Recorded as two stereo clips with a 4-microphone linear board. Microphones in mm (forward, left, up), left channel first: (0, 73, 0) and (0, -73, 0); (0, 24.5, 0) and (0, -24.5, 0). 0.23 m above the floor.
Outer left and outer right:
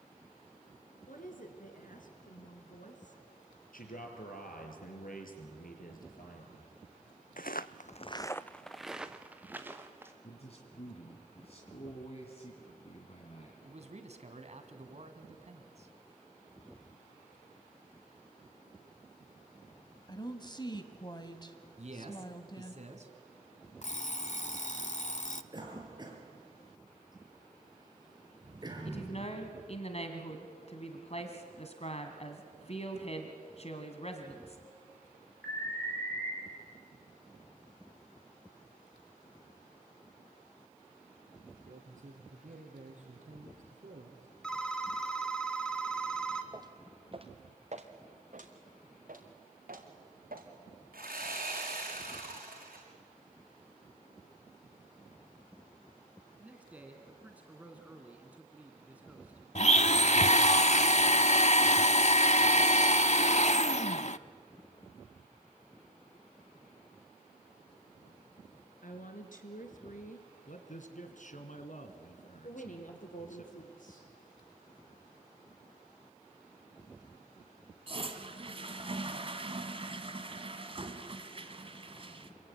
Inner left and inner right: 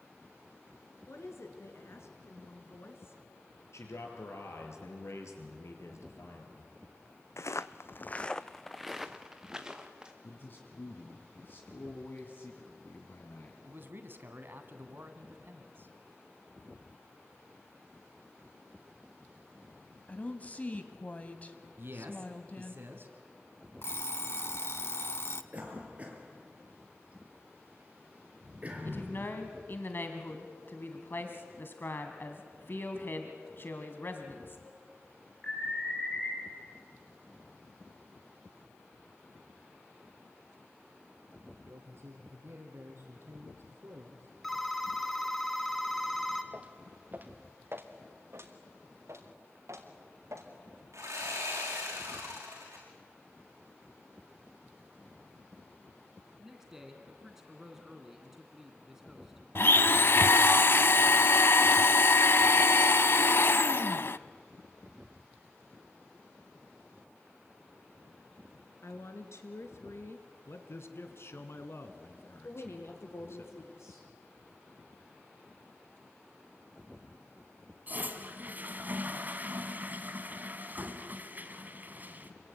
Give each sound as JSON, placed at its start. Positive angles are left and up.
{"t": 1.1, "sound": "a woman speaking", "side_deg": 70, "distance_m": 4.5}
{"t": 3.7, "sound": "a man speaking", "side_deg": 75, "distance_m": 5.0}
{"t": 7.4, "sound": "footsteps", "side_deg": 75, "distance_m": 0.9}
{"t": 10.2, "sound": "a man speaking", "side_deg": 45, "distance_m": 2.0}
{"t": 13.6, "sound": "a man speaking", "side_deg": -50, "distance_m": 2.5}
{"t": 20.1, "sound": "a woman speaking", "side_deg": 30, "distance_m": 1.7}
{"t": 21.8, "sound": "a man speaking", "side_deg": -50, "distance_m": 3.0}
{"t": 23.8, "sound": "an alarm clock", "side_deg": 55, "distance_m": 0.8}
{"t": 25.5, "sound": "a cough", "side_deg": -30, "distance_m": 5.5}
{"t": 28.9, "sound": "a woman speaking", "side_deg": 45, "distance_m": 2.0}
{"t": 35.4, "sound": "an alarm", "side_deg": 10, "distance_m": 4.5}
{"t": 41.6, "sound": "a man speaking", "side_deg": -70, "distance_m": 3.5}
{"t": 44.4, "sound": "a phone ringing", "side_deg": 5, "distance_m": 1.7}
{"t": 46.5, "sound": "footsteps", "side_deg": -25, "distance_m": 2.5}
{"t": 50.9, "sound": "sawing", "side_deg": -85, "distance_m": 5.5}
{"t": 56.4, "sound": "a man speaking", "side_deg": -10, "distance_m": 2.0}
{"t": 59.5, "sound": "a blender", "side_deg": 50, "distance_m": 0.6}
{"t": 68.8, "sound": "a woman speaking", "side_deg": 65, "distance_m": 2.5}
{"t": 70.5, "sound": "a man speaking", "side_deg": 60, "distance_m": 2.0}
{"t": 72.4, "sound": "a woman speaking", "side_deg": 65, "distance_m": 6.0}
{"t": 77.9, "sound": "a toilet flushing", "side_deg": -40, "distance_m": 1.7}